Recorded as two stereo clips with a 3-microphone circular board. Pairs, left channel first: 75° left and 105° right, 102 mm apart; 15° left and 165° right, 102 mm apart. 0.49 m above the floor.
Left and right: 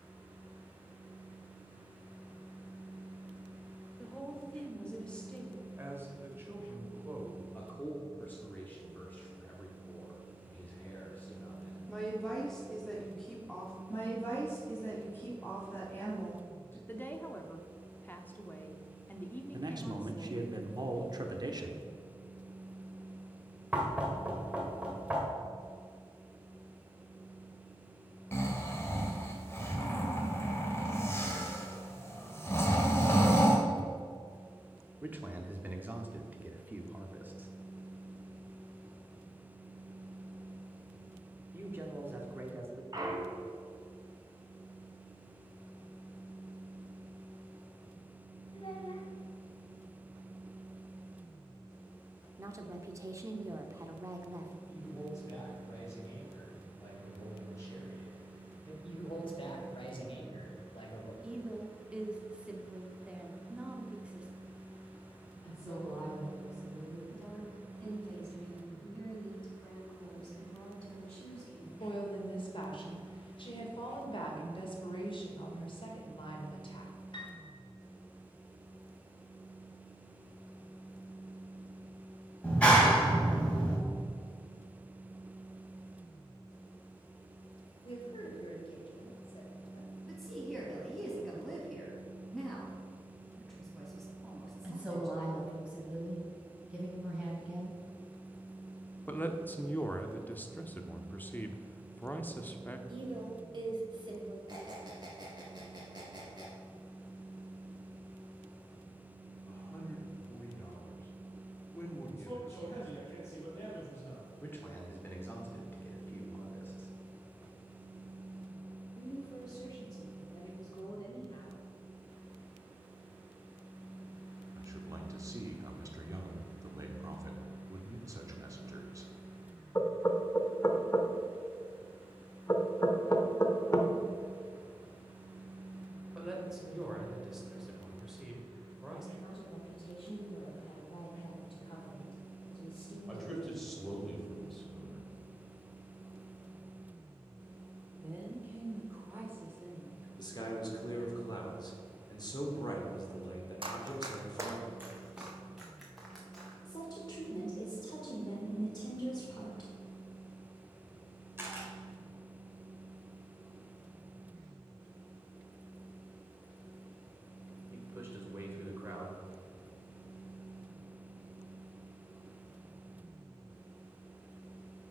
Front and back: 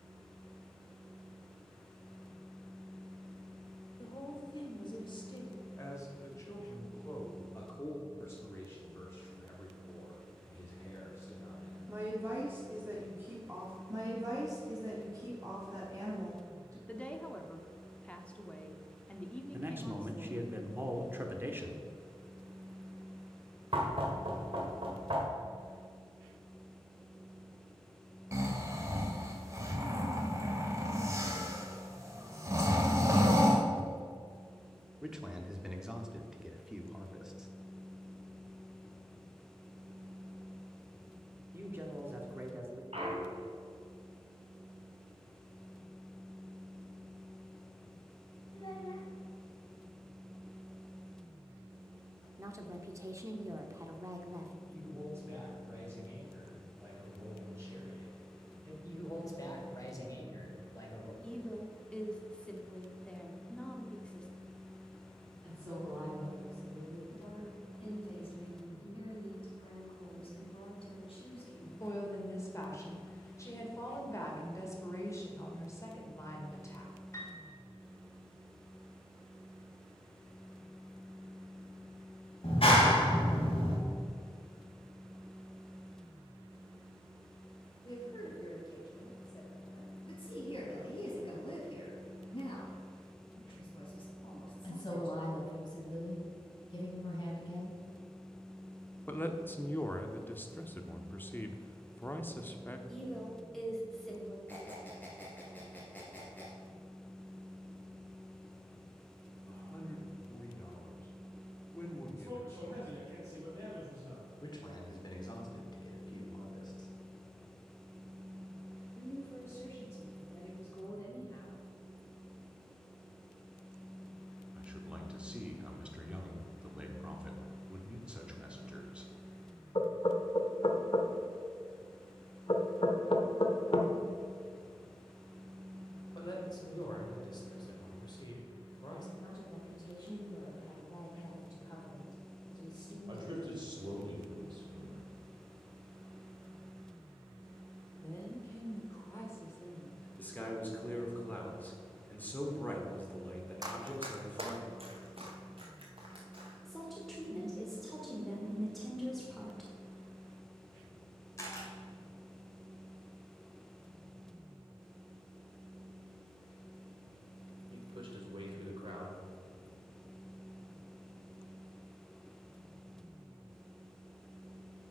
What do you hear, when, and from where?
4.0 s a woman speaking: 5° right, 1.7 m
5.8 s a man speaking: 40° right, 1.7 m
7.5 s a man speaking: 25° left, 1.4 m
11.9 s a woman speaking: 155° left, 1.2 m
13.9 s a woman speaking: 140° left, 2.5 m
16.9 s a woman speaking: 65° left, 0.7 m
19.5 s a man speaking: 110° right, 0.9 m
23.7 s knocking: straight behind, 1.5 m
28.3 s snoring: 140° left, 1.3 m
35.0 s a man speaking: 90° right, 0.8 m
41.5 s a man speaking: 135° right, 1.2 m
42.9 s a clunk: 155° right, 1.5 m
48.5 s a child speaking: 50° left, 1.8 m
52.4 s a woman speaking: 135° right, 0.9 m
54.7 s a man speaking: 135° left, 3.5 m
58.8 s a man speaking: 65° left, 1.8 m
61.2 s a woman speaking: 45° right, 0.9 m
65.4 s a woman speaking: 135° left, 3.5 m
67.1 s a woman speaking: 5° right, 3.5 m
71.8 s a woman speaking: 70° left, 1.9 m
77.1 s a piano: 65° left, 2.0 m
82.4 s a clap: straight ahead, 2.5 m
87.8 s a woman speaking: 60° left, 1.7 m
90.1 s a woman speaking: 10° right, 3 m
94.6 s a woman speaking: 25° right, 2.5 m
99.1 s a man speaking: 40° left, 0.7 m
102.9 s a woman speaking: 70° right, 2.5 m
104.5 s a squeak: 60° right, 2.5 m
109.5 s a man speaking: 50° left, 1.4 m
112.1 s a man speaking: 140° left, 2.5 m
114.4 s a man speaking: 15° left, 1.7 m
119.0 s a woman speaking: 60° left, 1.1 m
124.5 s a man speaking: 95° right, 1.2 m
129.8 s knocking: 20° left, 0.8 m
136.2 s a man speaking: 20° right, 2 m
139.2 s a woman speaking: 65° left, 2.0 m
143.1 s a man speaking: 165° left, 2.5 m
148.0 s a woman speaking: 40° right, 1.1 m
150.2 s a man speaking: 80° left, 1.6 m
153.6 s running footsteps: 120° right, 1.0 m; by 156.6 s 160° left, 3 m
156.7 s a woman speaking: 105° left, 1.5 m
161.4 s a camera shutter: 40° right, 2 m
167.7 s a man speaking: 165° right, 1.9 m